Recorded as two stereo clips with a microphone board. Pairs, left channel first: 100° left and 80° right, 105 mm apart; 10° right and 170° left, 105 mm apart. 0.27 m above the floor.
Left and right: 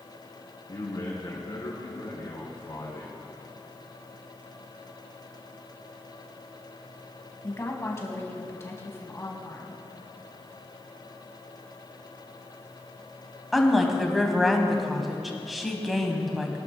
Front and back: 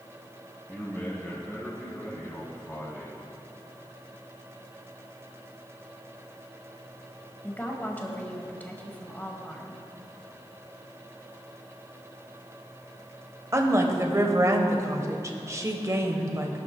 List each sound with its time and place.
0.7 s a man speaking: 60° left, 2 m
7.4 s a woman speaking: 55° left, 1.9 m
13.5 s a woman speaking: 170° right, 1.3 m